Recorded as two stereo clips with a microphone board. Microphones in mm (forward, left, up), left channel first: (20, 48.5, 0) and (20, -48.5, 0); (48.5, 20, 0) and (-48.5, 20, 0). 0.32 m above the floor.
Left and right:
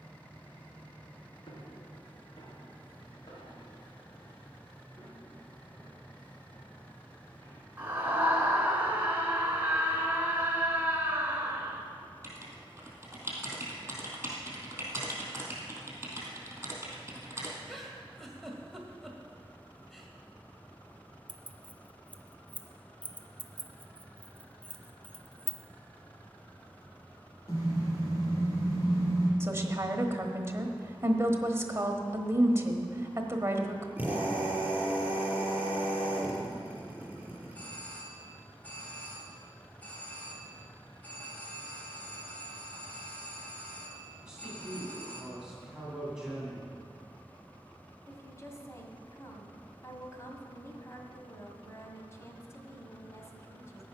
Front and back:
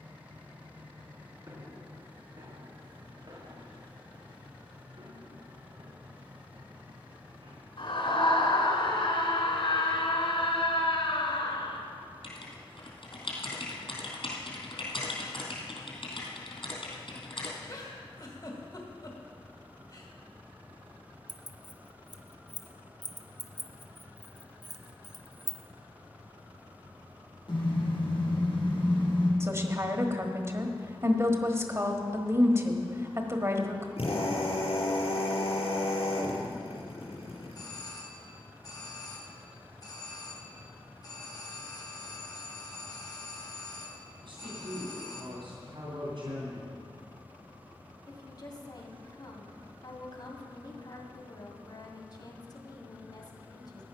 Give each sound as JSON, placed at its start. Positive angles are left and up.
{"t": 1.5, "sound": "footsteps", "azimuth_deg": 125, "distance_m": 4.0}
{"t": 7.8, "sound": "a scream", "azimuth_deg": -15, "distance_m": 3.0}
{"t": 12.2, "sound": "writing", "azimuth_deg": -25, "distance_m": 3.0}
{"t": 17.7, "sound": "a giggle", "azimuth_deg": 0, "distance_m": 1.8}
{"t": 21.3, "sound": "keys jangling", "azimuth_deg": 160, "distance_m": 0.8}
{"t": 27.5, "sound": "a car horn", "azimuth_deg": 35, "distance_m": 5.0}
{"t": 29.4, "sound": "a woman speaking", "azimuth_deg": -135, "distance_m": 1.3}
{"t": 34.0, "sound": "a drill", "azimuth_deg": -15, "distance_m": 5.5}
{"t": 37.5, "sound": "a doorbell", "azimuth_deg": 20, "distance_m": 2.0}
{"t": 44.2, "sound": "a woman speaking", "azimuth_deg": -170, "distance_m": 3.0}
{"t": 48.1, "sound": "a woman speaking", "azimuth_deg": 35, "distance_m": 1.9}